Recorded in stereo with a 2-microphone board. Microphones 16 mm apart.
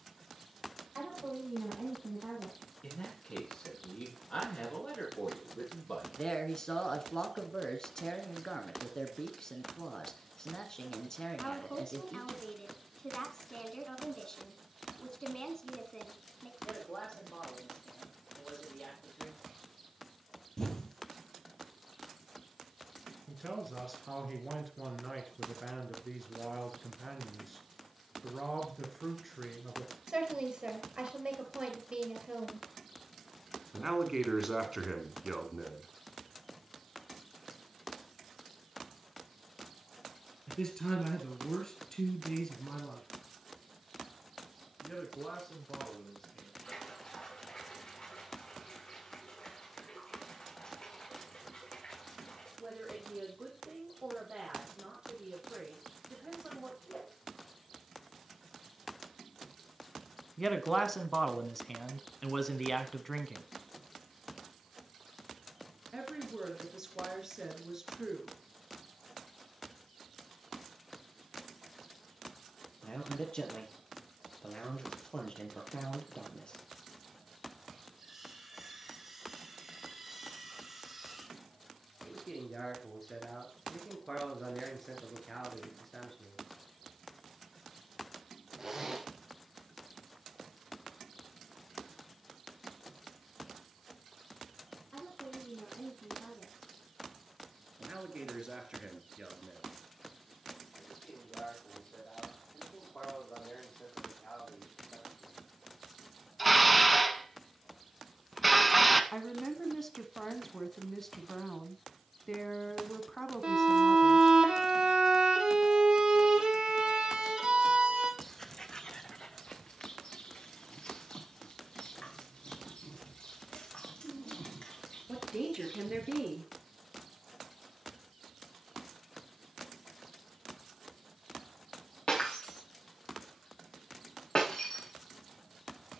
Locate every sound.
0.9 s a woman speaking: 60° right (ahead or behind), 6.5 m
2.8 s a man speaking: 60° left (ahead or behind), 6 m
6.2 s a man speaking: 40° left (ahead or behind), 1.7 m
11.4 s a woman speaking: 35° left (ahead or behind), 1.6 m
16.6 s a man speaking: 80° left, 5.5 m
20.6 s an explosion: 25° left (ahead or behind), 0.9 m
23.3 s a man speaking: 5° right (ahead or behind), 2.5 m
30.1 s a woman speaking: 60° right (ahead or behind), 3 m
33.7 s a man speaking: 15° right (ahead or behind), 1.9 m
40.5 s a man speaking: 40° left (ahead or behind), 2.5 m
44.8 s a man speaking: 30° left (ahead or behind), 2 m
46.6 s a splash: 80° left, 5.5 m
52.6 s a woman speaking: 65° right (ahead or behind), 6 m
56.9 s a whoosh: 70° left (ahead or behind), 6 m
60.4 s a man speaking: 5° left (ahead or behind), 1.1 m
65.9 s a woman speaking: 35° right (ahead or behind), 3 m
72.8 s a man speaking: 65° left (ahead or behind), 3 m
78.0 s cutlery clinking: 25° right (ahead or behind), 4.5 m
82.0 s a man speaking: 10° left (ahead or behind), 2.5 m
88.6 s a zipper: 40° right (ahead or behind), 2.5 m
94.9 s a woman speaking: 70° left (ahead or behind), 6.5 m
97.8 s a man speaking: 60° right (ahead or behind), 2.5 m
100.8 s a man speaking: 75° left (ahead or behind), 7 m
106.4 s dishes clattering: 5° left (ahead or behind), 1.0 m
109.1 s a woman speaking: 20° left (ahead or behind), 1.1 m
113.4 s a violin: 70° right (ahead or behind), 1.2 m
118.2 s footsteps: 30° left (ahead or behind), 0.7 m; by 126.1 s 65° left (ahead or behind), 5 m
125.1 s a woman speaking: 35° right (ahead or behind), 3 m
132.1 s breaking glass: 65° left (ahead or behind), 5 m